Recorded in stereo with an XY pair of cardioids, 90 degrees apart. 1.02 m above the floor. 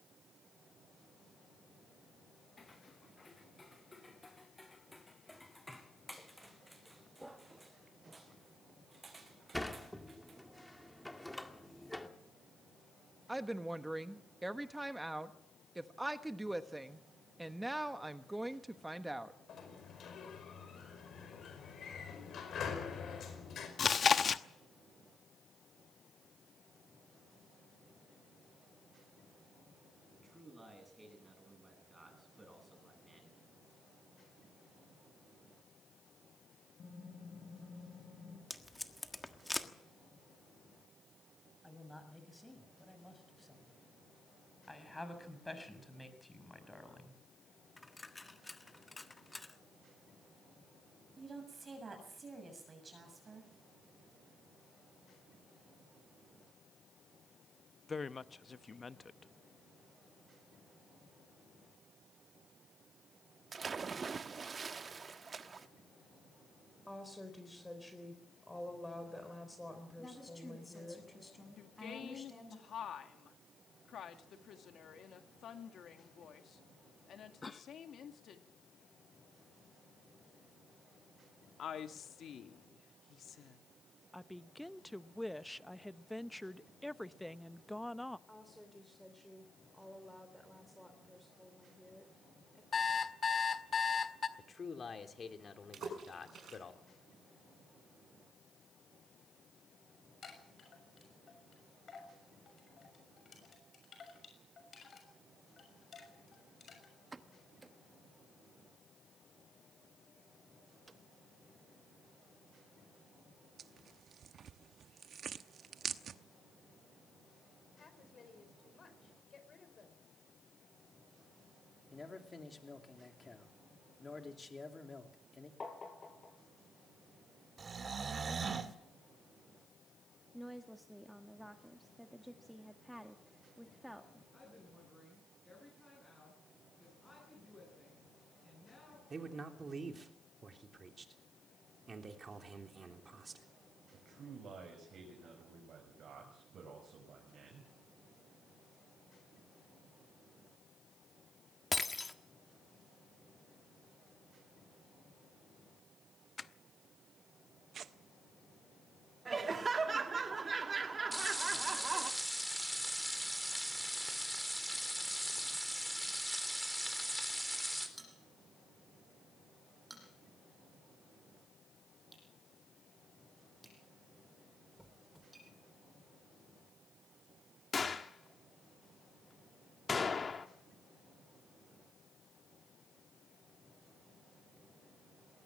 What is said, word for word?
I've been wondering every time out if I could do a thing, and now I'm going to find out. True lie is hated not only by the gods, but also by men. I will not make a scene, but I must do something. I have a confession to make to you, my darling. You don't say that seriously, Jasper. Very much as if you meant it. Ah, certes, said she, all aloud that Lancelot and Percival might hear it. Tristram. You gained time, cried the prisoner in a thundering voice, and at the same instant... I see, he said. I begin to wish I had ventured everything and gone on. Ah, certes, said she, all aloud that Lancelot and Percival might hear it. The true lie is hated not only by the gods, but all. Never finished milking that cow, nor did she ever milk any. Noiselessly on the rockers that the gypsy had padded with felt. I've been wondering every time out if I could do a thing, and now they would not believe what he preached, and they called him an imposter. The true lie is hated not only by the gods, but also by men.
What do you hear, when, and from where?
2.6 s footsteps: 30° left, 4.5 m; by 10.4 s 50° right, 3.5 m
9.5 s a sliding door: 5° left, 1.8 m
13.3 s a woman speaking: 15° right, 1.2 m
19.5 s a sliding door: 65° left, 5 m
23.8 s chewing: 45° left, 1.0 m
30.1 s a man speaking: 20° right, 9.5 m
36.8 s typing on a keyboard: 50° left, 5 m
38.5 s tape being pulled: 10° left, 1.5 m
41.6 s a man speaking: 5° left, 6 m
44.7 s a woman speaking: 10° left, 5.5 m
47.8 s a dropped coin: 15° left, 0.9 m
51.2 s a woman speaking: 40° right, 7.5 m
57.9 s a woman speaking: 35° left, 0.9 m
63.5 s a splash: 45° right, 0.9 m
66.9 s a woman speaking: 10° left, 4 m
70.0 s a woman speaking: 15° left, 7 m
71.6 s a woman speaking: 65° left, 2 m
77.4 s a cough: 30° left, 0.8 m
81.6 s a woman speaking: 65° left, 1.9 m
84.1 s a woman speaking: 5° left, 0.7 m
88.3 s a woman speaking: straight ahead, 3 m
92.7 s an alarm clock: 40° left, 1.5 m
94.4 s a man speaking: 40° left, 2.5 m
95.7 s a splash: 70° right, 7 m
100.2 s a chime: 50° left, 6.5 m
107.1 s a pop: 35° right, 1.0 m
113.6 s tearing paper: 65° right, 0.9 m
117.8 s a woman speaking: 45° left, 5 m
121.9 s a man speaking: 25° left, 3 m
125.6 s tapping: 30° left, 3.5 m
127.6 s snoring: 45° right, 1.6 m
130.3 s a woman speaking: 5° right, 1.5 m
134.3 s a woman speaking: 15° left, 10 m
139.1 s a man speaking: 40° right, 3.5 m
143.9 s a man speaking: 65° right, 6.5 m
151.7 s breaking glass: 20° left, 1.5 m
156.4 s crushing: 35° left, 0.7 m
157.7 s tearing paper: 65° right, 0.7 m
159.2 s laughter: 40° right, 1.9 m
161.1 s frying: 5° right, 4 m
168.0 s a bell: 15° right, 7 m
174.8 s a squeak: 10° right, 2 m
177.7 s a gunshot: 40° left, 1.5 m